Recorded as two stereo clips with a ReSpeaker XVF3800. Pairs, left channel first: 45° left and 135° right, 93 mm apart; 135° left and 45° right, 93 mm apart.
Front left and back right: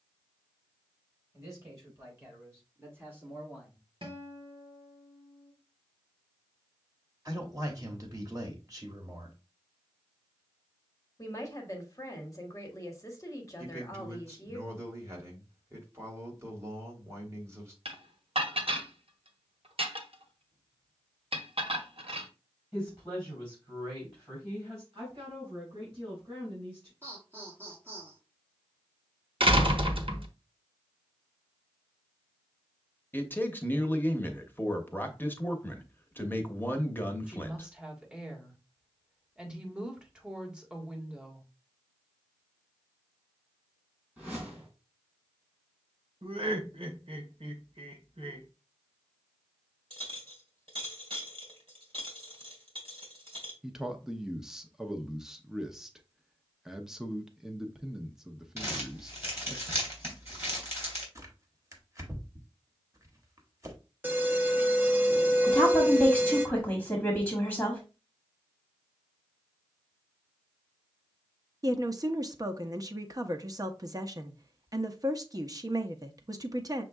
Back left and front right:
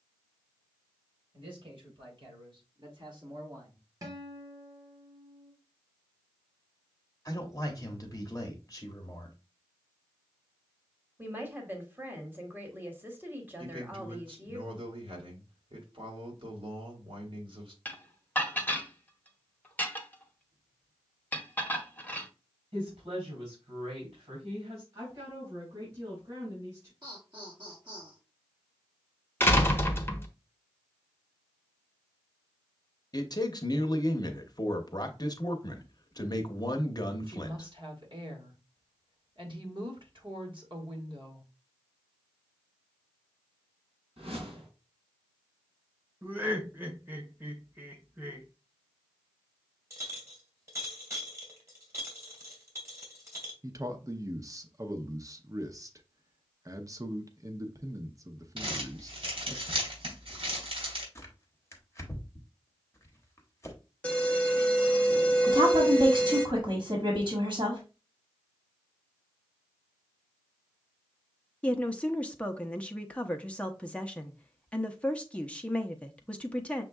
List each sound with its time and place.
1.3 s a man speaking: 75° right, 3.5 m; by 3.8 s 55° right, 1.4 m
4.0 s a guitar: 100° right, 1.4 m
7.2 s a man speaking: 175° left, 1.0 m
11.2 s a woman speaking: 15° left, 1.3 m
13.6 s a man speaking: 75° right, 1.8 m
17.9 s dishes clattering: 150° right, 0.8 m
22.7 s a woman speaking: 70° right, 3 m
24.9 s a woman speaking: 95° right, 3.5 m
27.0 s laughter: 75° right, 1.8 m
29.4 s a door slam: 160° right, 0.8 m
33.1 s a man speaking: 110° left, 0.8 m
37.3 s a woman speaking: 55° right, 1.5 m
44.2 s a whoosh: 65° right, 2.5 m
46.2 s laughter: 110° right, 1.9 m
49.9 s a clink: 105° right, 1.7 m
53.6 s a man speaking: 50° right, 0.7 m
58.6 s crumpling: 70° right, 3 m
61.1 s tearing paper: 175° right, 1.1 m
64.0 s an alarm: 170° right, 0.8 m
65.5 s a woman speaking: 35° right, 1.6 m
71.6 s a woman speaking: 155° right, 0.6 m